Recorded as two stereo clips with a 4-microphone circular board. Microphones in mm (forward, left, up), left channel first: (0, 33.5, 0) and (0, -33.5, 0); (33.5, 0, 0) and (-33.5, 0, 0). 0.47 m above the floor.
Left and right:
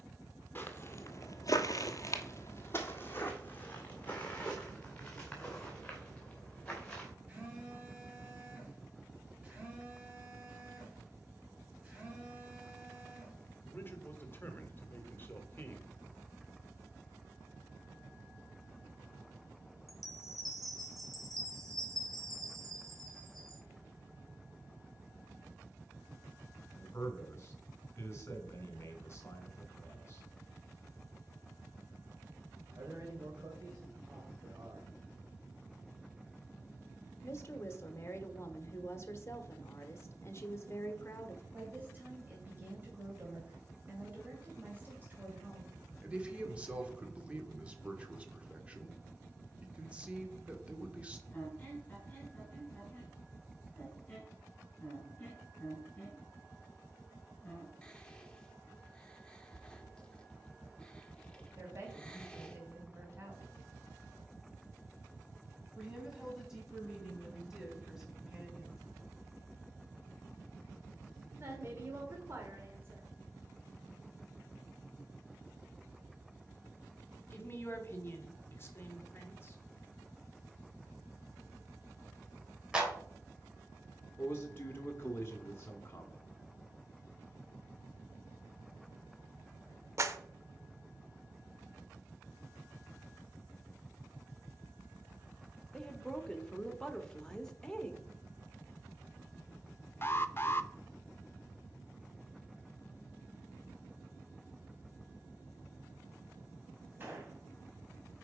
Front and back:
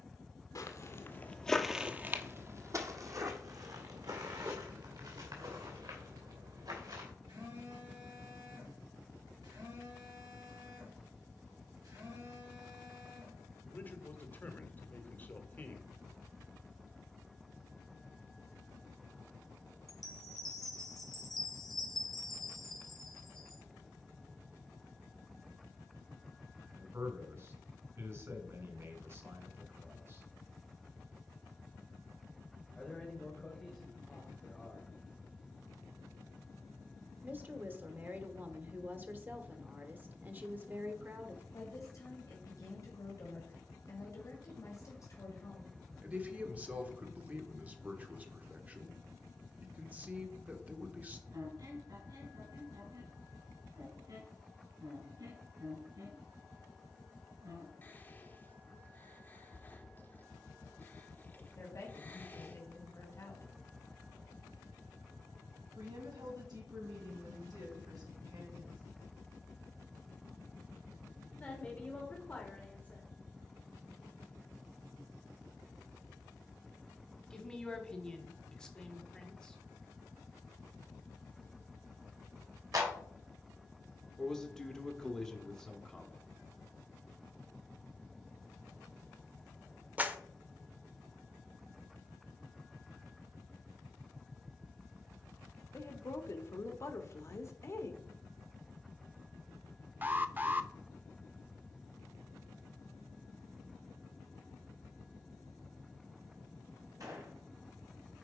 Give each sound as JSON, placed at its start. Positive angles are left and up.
{"t": 0.6, "sound": "footsteps", "azimuth_deg": 30, "distance_m": 1.0}
{"t": 7.3, "sound": "a phone buzzing", "azimuth_deg": -165, "distance_m": 5.5}
{"t": 13.7, "sound": "a man speaking", "azimuth_deg": 50, "distance_m": 1.2}
{"t": 19.9, "sound": "a chime", "azimuth_deg": -85, "distance_m": 1.3}
{"t": 26.8, "sound": "a man speaking", "azimuth_deg": 140, "distance_m": 2.0}
{"t": 32.7, "sound": "a man speaking", "azimuth_deg": -85, "distance_m": 1.9}
{"t": 37.2, "sound": "a woman speaking", "azimuth_deg": 125, "distance_m": 1.2}
{"t": 41.5, "sound": "a woman speaking", "azimuth_deg": -35, "distance_m": 2.5}
{"t": 46.0, "sound": "a man speaking", "azimuth_deg": -140, "distance_m": 1.2}
{"t": 51.3, "sound": "a squeak", "azimuth_deg": 160, "distance_m": 4.0}
{"t": 57.8, "sound": "whispering", "azimuth_deg": 25, "distance_m": 1.2}
{"t": 61.6, "sound": "a woman speaking", "azimuth_deg": -45, "distance_m": 3.0}
{"t": 65.8, "sound": "a woman speaking", "azimuth_deg": -175, "distance_m": 3.5}
{"t": 71.4, "sound": "a woman speaking", "azimuth_deg": -60, "distance_m": 1.6}
{"t": 77.3, "sound": "a woman speaking", "azimuth_deg": 70, "distance_m": 1.4}
{"t": 82.7, "sound": "a clap", "azimuth_deg": -165, "distance_m": 2.0}
{"t": 84.2, "sound": "a man speaking", "azimuth_deg": 80, "distance_m": 0.9}
{"t": 90.0, "sound": "a clap", "azimuth_deg": -120, "distance_m": 0.8}
{"t": 95.7, "sound": "a woman speaking", "azimuth_deg": 15, "distance_m": 1.1}
{"t": 100.0, "sound": "an alarm", "azimuth_deg": 130, "distance_m": 0.5}
{"t": 107.0, "sound": "a gunshot", "azimuth_deg": -150, "distance_m": 2.5}